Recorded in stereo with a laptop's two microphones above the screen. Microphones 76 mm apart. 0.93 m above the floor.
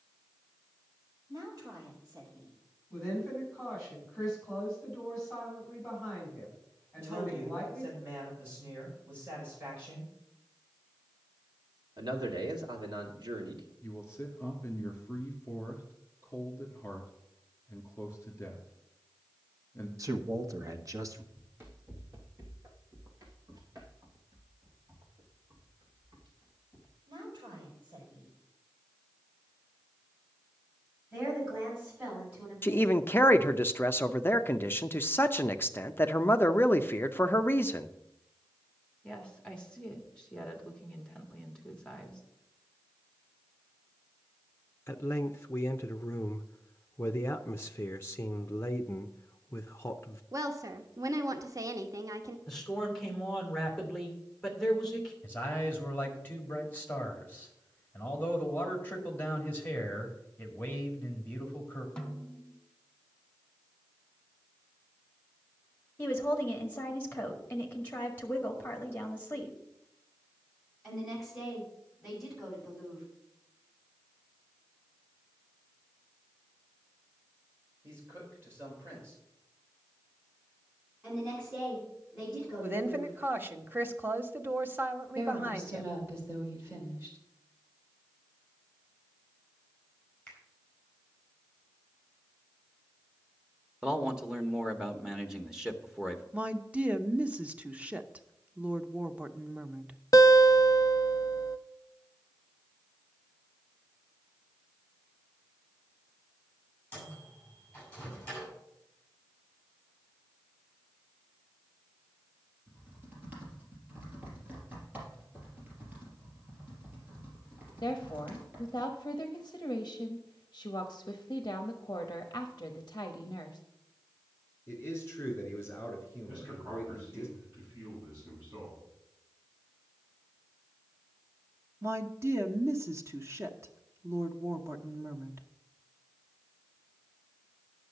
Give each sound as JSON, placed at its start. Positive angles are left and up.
{"t": 1.3, "sound": "a woman speaking", "side_deg": -50, "distance_m": 4.0}
{"t": 2.9, "sound": "a woman speaking", "side_deg": 10, "distance_m": 6.5}
{"t": 7.0, "sound": "a man speaking", "side_deg": -30, "distance_m": 5.5}
{"t": 12.0, "sound": "a man speaking", "side_deg": -80, "distance_m": 1.9}
{"t": 13.8, "sound": "a man speaking", "side_deg": 35, "distance_m": 2.5}
{"t": 20.0, "sound": "a man speaking", "side_deg": -45, "distance_m": 1.1}
{"t": 21.3, "sound": "running footsteps", "side_deg": -25, "distance_m": 2.5}
{"t": 27.1, "sound": "a woman speaking", "side_deg": -70, "distance_m": 5.0}
{"t": 31.1, "sound": "a woman speaking", "side_deg": -15, "distance_m": 6.5}
{"t": 32.6, "sound": "a man speaking", "side_deg": 30, "distance_m": 0.5}
{"t": 39.0, "sound": "a woman speaking", "side_deg": 15, "distance_m": 1.7}
{"t": 44.9, "sound": "a man speaking", "side_deg": 35, "distance_m": 0.5}
{"t": 50.3, "sound": "a woman speaking", "side_deg": -50, "distance_m": 1.1}
{"t": 52.5, "sound": "a man speaking", "side_deg": 5, "distance_m": 2.5}
{"t": 55.2, "sound": "a man speaking", "side_deg": 25, "distance_m": 1.8}
{"t": 62.0, "sound": "a snare drum", "side_deg": 10, "distance_m": 1.0}
{"t": 66.0, "sound": "a woman speaking", "side_deg": 25, "distance_m": 1.8}
{"t": 70.8, "sound": "a woman speaking", "side_deg": -5, "distance_m": 5.5}
{"t": 77.8, "sound": "a man speaking", "side_deg": -30, "distance_m": 4.5}
{"t": 81.0, "sound": "a woman speaking", "side_deg": -10, "distance_m": 7.5}
{"t": 82.6, "sound": "a woman speaking", "side_deg": -30, "distance_m": 1.2}
{"t": 85.2, "sound": "a woman speaking", "side_deg": -35, "distance_m": 3.5}
{"t": 90.3, "sound": "a finger snap", "side_deg": 15, "distance_m": 4.0}
{"t": 93.8, "sound": "a man speaking", "side_deg": -10, "distance_m": 1.0}
{"t": 96.3, "sound": "a woman speaking", "side_deg": -15, "distance_m": 0.9}
{"t": 100.1, "sound": "a guitar", "side_deg": 45, "distance_m": 0.6}
{"t": 106.9, "sound": "a microwave", "side_deg": 15, "distance_m": 6.5}
{"t": 112.7, "sound": "typing on a keyboard", "side_deg": -25, "distance_m": 3.0}
{"t": 117.8, "sound": "a woman speaking", "side_deg": 45, "distance_m": 0.9}
{"t": 124.7, "sound": "a man speaking", "side_deg": 30, "distance_m": 3.0}
{"t": 126.3, "sound": "a man speaking", "side_deg": -20, "distance_m": 5.5}
{"t": 131.8, "sound": "a woman speaking", "side_deg": -35, "distance_m": 1.0}